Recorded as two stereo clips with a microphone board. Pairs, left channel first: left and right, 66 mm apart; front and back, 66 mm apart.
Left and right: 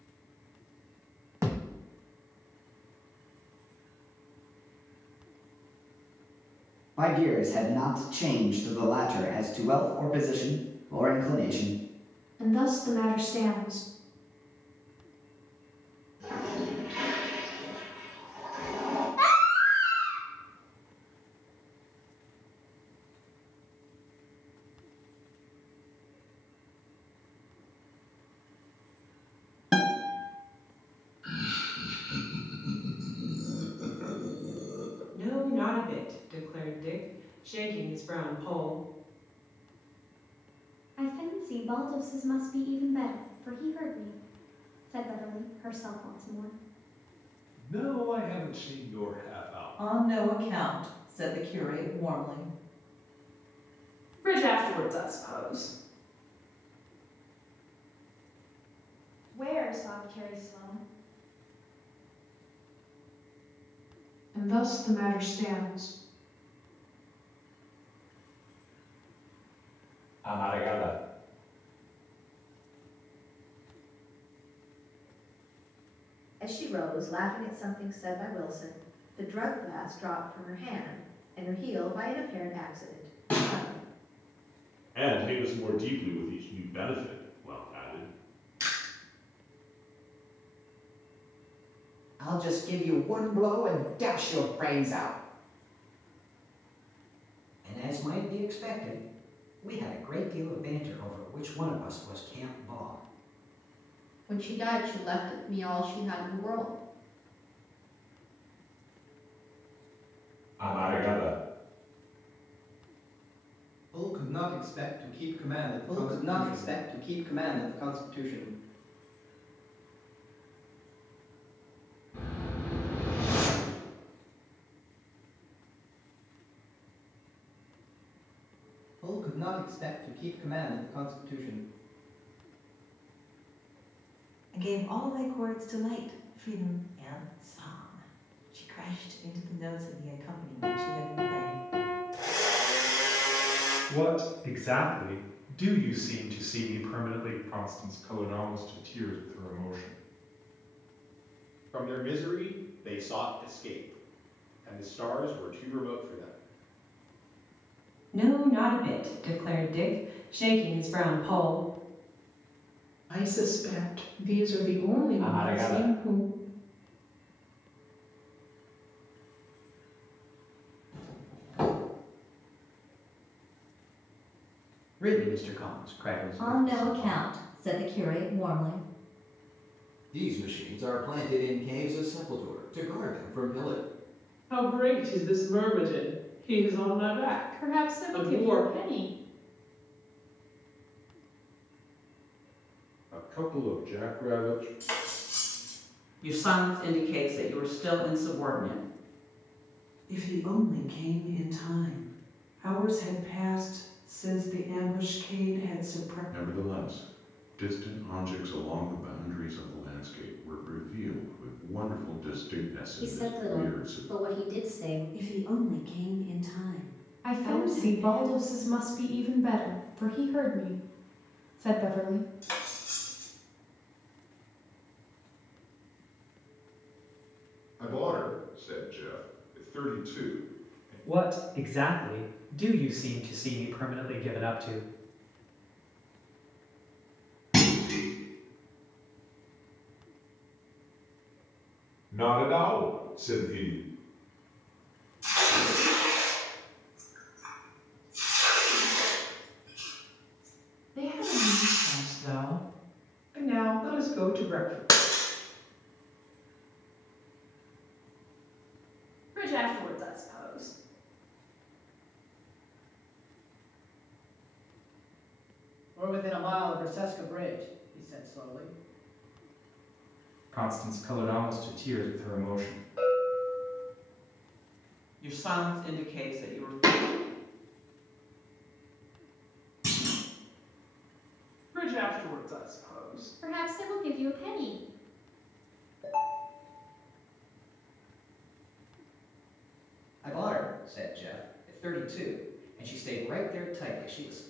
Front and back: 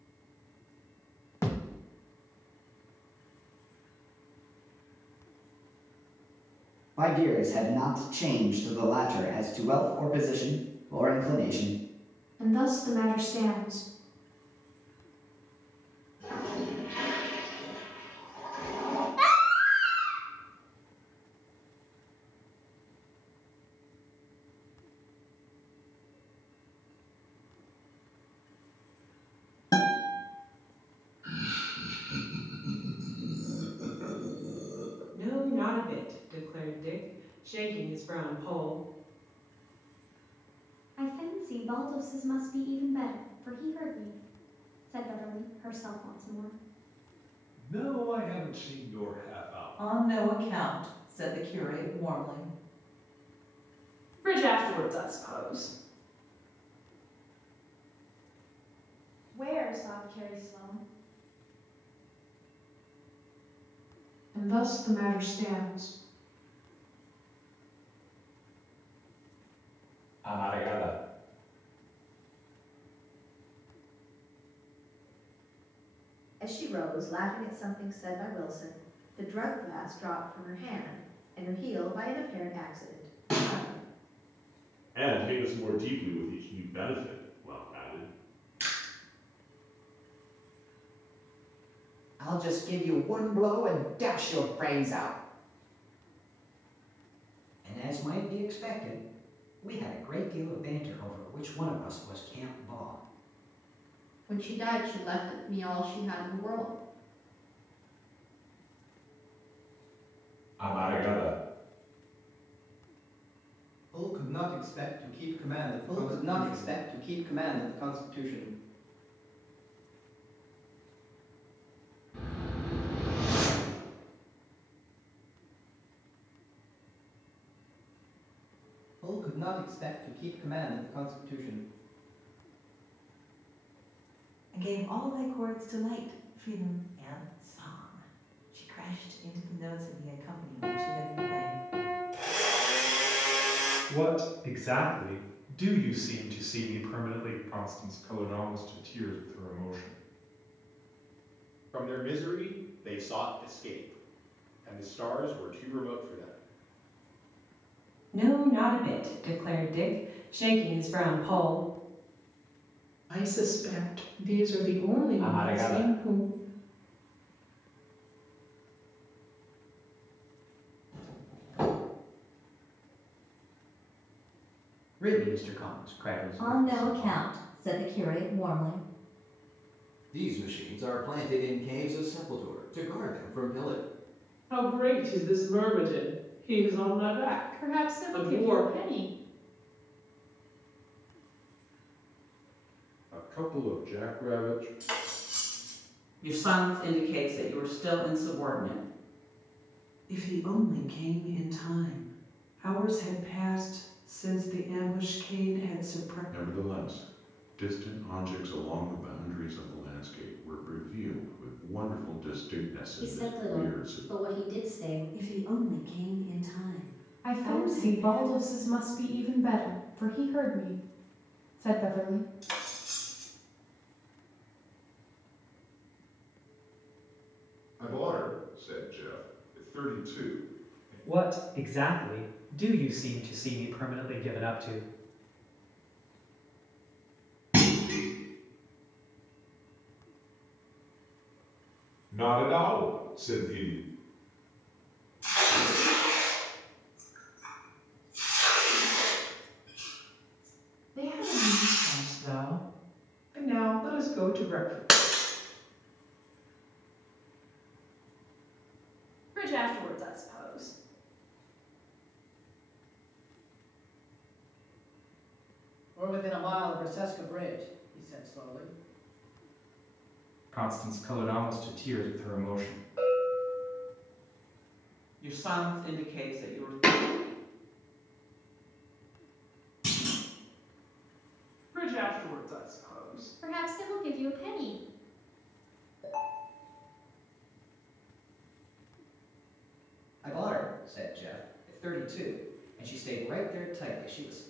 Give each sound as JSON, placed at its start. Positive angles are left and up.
{"t": 1.4, "sound": "a thud", "azimuth_deg": -45, "distance_m": 1.5}
{"t": 7.0, "sound": "a man speaking", "azimuth_deg": -165, "distance_m": 1.6}
{"t": 12.4, "sound": "a woman speaking", "azimuth_deg": -160, "distance_m": 1.5}
{"t": 16.2, "sound": "a toilet flushing", "azimuth_deg": -30, "distance_m": 1.7}
{"t": 19.2, "sound": "a baby crying", "azimuth_deg": 90, "distance_m": 0.8}
{"t": 29.7, "sound": "a guitar", "azimuth_deg": -10, "distance_m": 0.8}
{"t": 31.2, "sound": "laughter", "azimuth_deg": -175, "distance_m": 1.5}
{"t": 35.1, "sound": "a woman speaking", "azimuth_deg": 170, "distance_m": 1.4}
{"t": 41.0, "sound": "a woman speaking", "azimuth_deg": -145, "distance_m": 1.2}
{"t": 47.6, "sound": "a man speaking", "azimuth_deg": 45, "distance_m": 1.5}
{"t": 49.8, "sound": "a woman speaking", "azimuth_deg": -45, "distance_m": 1.6}
{"t": 54.2, "sound": "a woman speaking", "azimuth_deg": 120, "distance_m": 1.4}
{"t": 59.3, "sound": "a woman speaking", "azimuth_deg": 175, "distance_m": 1.1}
{"t": 64.3, "sound": "a woman speaking", "azimuth_deg": 175, "distance_m": 1.9}
{"t": 70.2, "sound": "a man speaking", "azimuth_deg": 55, "distance_m": 1.1}
{"t": 76.4, "sound": "a woman speaking", "azimuth_deg": -105, "distance_m": 1.5}
{"t": 83.3, "sound": "a snare drum", "azimuth_deg": 75, "distance_m": 1.4}
{"t": 85.0, "sound": "a man speaking", "azimuth_deg": 165, "distance_m": 1.7}
{"t": 88.6, "sound": "chewing", "azimuth_deg": -125, "distance_m": 0.8}
{"t": 92.2, "sound": "a man speaking", "azimuth_deg": -145, "distance_m": 1.0}
{"t": 97.6, "sound": "a man speaking", "azimuth_deg": -70, "distance_m": 1.8}
{"t": 104.3, "sound": "a woman speaking", "azimuth_deg": 30, "distance_m": 1.0}
{"t": 110.6, "sound": "a man speaking", "azimuth_deg": -100, "distance_m": 1.9}
{"t": 113.9, "sound": "a man speaking", "azimuth_deg": -55, "distance_m": 1.8}
{"t": 115.9, "sound": "a man speaking", "azimuth_deg": 125, "distance_m": 1.3}
{"t": 122.1, "sound": "a whoosh", "azimuth_deg": 75, "distance_m": 1.0}
{"t": 129.0, "sound": "a man speaking", "azimuth_deg": -140, "distance_m": 1.7}
{"t": 134.5, "sound": "a woman speaking", "azimuth_deg": 170, "distance_m": 1.3}
{"t": 140.6, "sound": "a piano", "azimuth_deg": 115, "distance_m": 0.6}
{"t": 142.1, "sound": "a blender", "azimuth_deg": 90, "distance_m": 1.2}
{"t": 143.9, "sound": "a man speaking", "azimuth_deg": 50, "distance_m": 1.1}
{"t": 147.5, "sound": "a man speaking", "azimuth_deg": -75, "distance_m": 1.3}
{"t": 151.7, "sound": "a man speaking", "azimuth_deg": 65, "distance_m": 1.4}
{"t": 158.1, "sound": "a woman speaking", "azimuth_deg": -145, "distance_m": 1.2}
{"t": 163.1, "sound": "a woman speaking", "azimuth_deg": 75, "distance_m": 1.2}
{"t": 165.2, "sound": "a man speaking", "azimuth_deg": -65, "distance_m": 1.3}
{"t": 170.9, "sound": "a doorbell", "azimuth_deg": -170, "distance_m": 1.5}
{"t": 175.0, "sound": "a man speaking", "azimuth_deg": 30, "distance_m": 1.0}
{"t": 176.4, "sound": "a woman speaking", "azimuth_deg": 5, "distance_m": 1.2}
{"t": 180.1, "sound": "a man speaking", "azimuth_deg": -45, "distance_m": 1.9}
{"t": 184.5, "sound": "a woman speaking", "azimuth_deg": 165, "distance_m": 1.8}
{"t": 187.6, "sound": "a woman speaking", "azimuth_deg": -120, "distance_m": 1.4}
{"t": 193.1, "sound": "a man speaking", "azimuth_deg": -145, "distance_m": 1.4}
{"t": 194.8, "sound": "cutlery clinking", "azimuth_deg": 120, "distance_m": 0.9}
{"t": 196.2, "sound": "a woman speaking", "azimuth_deg": 170, "distance_m": 2.0}
{"t": 200.1, "sound": "a woman speaking", "azimuth_deg": -75, "distance_m": 1.7}
{"t": 206.3, "sound": "a man speaking", "azimuth_deg": -100, "distance_m": 1.9}
{"t": 213.0, "sound": "a woman speaking", "azimuth_deg": -85, "distance_m": 1.8}
{"t": 215.1, "sound": "a woman speaking", "azimuth_deg": 160, "distance_m": 1.3}
{"t": 217.2, "sound": "a woman speaking", "azimuth_deg": -5, "distance_m": 1.3}
{"t": 222.4, "sound": "cutlery clinking", "azimuth_deg": 90, "distance_m": 0.7}
{"t": 227.8, "sound": "a man speaking", "azimuth_deg": 155, "distance_m": 1.4}
{"t": 231.1, "sound": "a man speaking", "azimuth_deg": -150, "distance_m": 1.1}
{"t": 237.5, "sound": "a clunk", "azimuth_deg": 175, "distance_m": 0.6}
{"t": 242.1, "sound": "a man speaking", "azimuth_deg": 90, "distance_m": 1.5}
{"t": 245.2, "sound": "tearing paper", "azimuth_deg": -50, "distance_m": 1.3}
{"t": 250.9, "sound": "a woman speaking", "azimuth_deg": 170, "distance_m": 1.9}
{"t": 253.3, "sound": "a woman speaking", "azimuth_deg": -80, "distance_m": 1.1}
{"t": 254.9, "sound": "breaking glass", "azimuth_deg": 95, "distance_m": 0.5}
{"t": 259.4, "sound": "a woman speaking", "azimuth_deg": -90, "distance_m": 1.4}
{"t": 266.0, "sound": "a man speaking", "azimuth_deg": -100, "distance_m": 1.3}
{"t": 270.5, "sound": "a man speaking", "azimuth_deg": -80, "distance_m": 1.8}
{"t": 273.0, "sound": "a bell", "azimuth_deg": -45, "distance_m": 1.1}
{"t": 275.2, "sound": "a woman speaking", "azimuth_deg": 175, "distance_m": 1.0}
{"t": 276.8, "sound": "a thud", "azimuth_deg": -75, "distance_m": 0.8}
{"t": 279.8, "sound": "a clunk", "azimuth_deg": -80, "distance_m": 1.8}
{"t": 281.7, "sound": "a woman speaking", "azimuth_deg": -155, "distance_m": 1.5}
{"t": 283.4, "sound": "a woman speaking", "azimuth_deg": -65, "distance_m": 1.1}
{"t": 286.0, "sound": "a ringtone", "azimuth_deg": -35, "distance_m": 1.6}
{"t": 290.2, "sound": "a man speaking", "azimuth_deg": 130, "distance_m": 1.6}